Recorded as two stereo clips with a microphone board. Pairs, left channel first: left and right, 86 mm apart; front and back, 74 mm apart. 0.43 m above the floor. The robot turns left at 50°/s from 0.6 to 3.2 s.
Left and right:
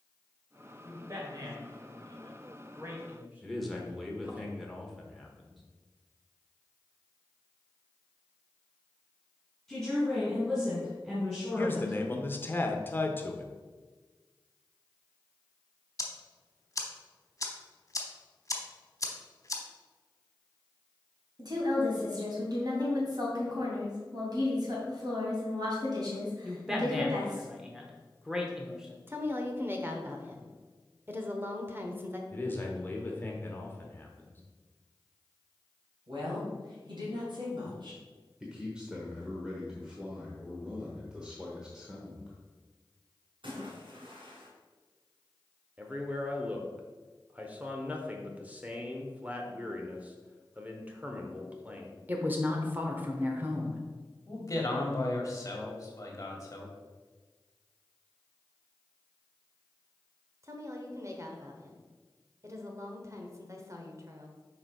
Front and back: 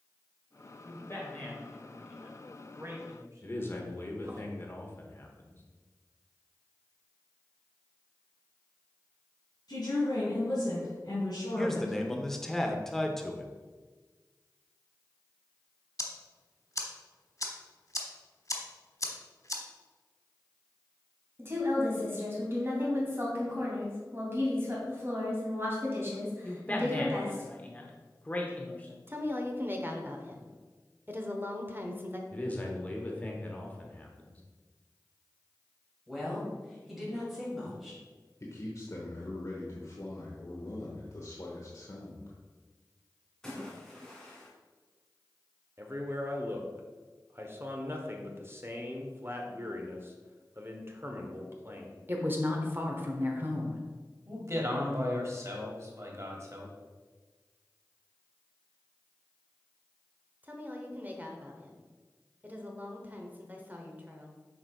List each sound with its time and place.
0.8 s a man speaking: 35° right, 1.9 m; by 4.4 s 155° right, 1.9 m
3.4 s a man speaking: straight ahead, 1.0 m
9.7 s a woman speaking: 5° left, 2.5 m
11.6 s a man speaking: 80° left, 0.8 m
16.0 s ticking: 40° left, 1.0 m
21.4 s a woman speaking: 125° right, 2.5 m
26.4 s a man speaking: 15° right, 0.8 m
29.1 s a woman speaking: 140° right, 1.0 m
32.3 s a man speaking: 50° left, 1.2 m
36.1 s a woman speaking: 95° right, 3 m
38.4 s a man speaking: 15° right, 1.0 m
43.4 s a splash: 80° right, 2 m
45.8 s a man speaking: 150° right, 0.9 m
52.1 s a woman speaking: 145° right, 1.1 m
54.3 s a man speaking: 135° left, 1.6 m
60.4 s a woman speaking: 125° right, 1.1 m